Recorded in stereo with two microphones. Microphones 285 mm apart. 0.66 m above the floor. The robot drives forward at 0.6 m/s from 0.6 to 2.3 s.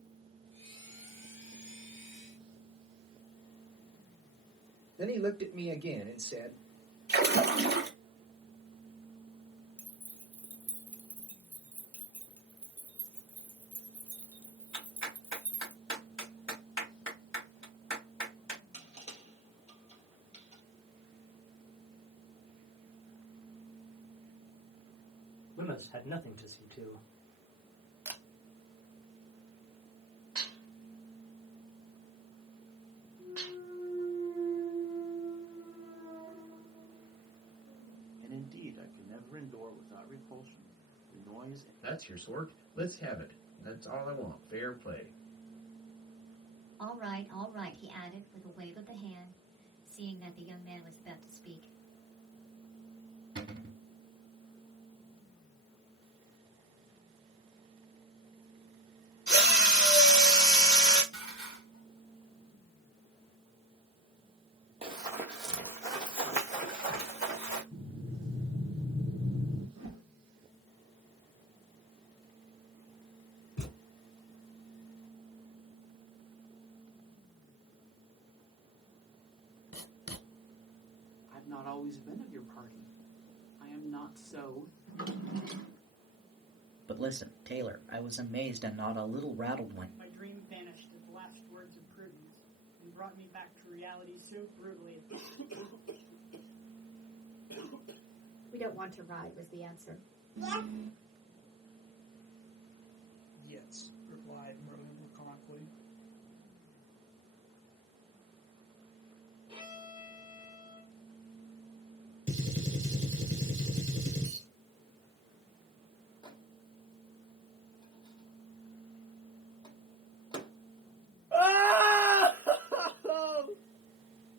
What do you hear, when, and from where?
5.0 s a man speaking: 35° right (ahead or behind), 1.5 m
7.1 s a splash: 40° right (ahead or behind), 1.3 m
9.8 s keys jangling: 5° left (ahead or behind), 0.8 m
14.7 s a clap: 45° left (ahead or behind), 1.9 m
18.7 s crushing: 20° left (ahead or behind), 1.7 m
25.6 s a man speaking: 20° left (ahead or behind), 1.6 m
28.1 s a camera shutter: 5° right (ahead or behind), 0.9 m
30.4 s dishes clattering: 50° right (ahead or behind), 0.6 m
33.2 s a clunk: 15° right (ahead or behind), 1.6 m
38.2 s a man speaking: 15° right (ahead or behind), 0.8 m
41.8 s a man speaking: 15° left (ahead or behind), 2.5 m
46.8 s a woman speaking: centre (ahead or behind), 1.9 m
53.4 s a cupboard door: 40° right (ahead or behind), 0.9 m
59.3 s a drill: 35° left (ahead or behind), 1.9 m
61.1 s dishes clattering: 50° left (ahead or behind), 1.9 m
64.8 s running footsteps: 20° right (ahead or behind), 1.3 m; by 67.6 s 35° left (ahead or behind), 2.5 m
67.7 s breathing: 25° left (ahead or behind), 1.2 m
69.8 s a whoosh: 45° left (ahead or behind), 2.0 m
73.6 s a thud: 75° left (ahead or behind), 1.1 m
79.7 s writing: 60° left (ahead or behind), 0.6 m
81.3 s a woman speaking: centre (ahead or behind), 1.8 m
84.9 s a drawer: 45° left (ahead or behind), 1.1 m
86.9 s a man speaking: 40° right (ahead or behind), 0.7 m
90.0 s a man speaking: 25° right (ahead or behind), 1.1 m
95.1 s a cough: 55° left (ahead or behind), 1.9 m
98.5 s a woman speaking: 10° left (ahead or behind), 2.0 m
100.4 s a child speaking: 45° right (ahead or behind), 0.6 m
103.4 s a woman speaking: 30° left (ahead or behind), 0.9 m
109.5 s a violin: 15° right (ahead or behind), 1.5 m
112.3 s a gunshot: 40° left (ahead or behind), 1.5 m
116.2 s a microwave: 15° left (ahead or behind), 0.7 m
121.3 s crying: 5° right (ahead or behind), 0.7 m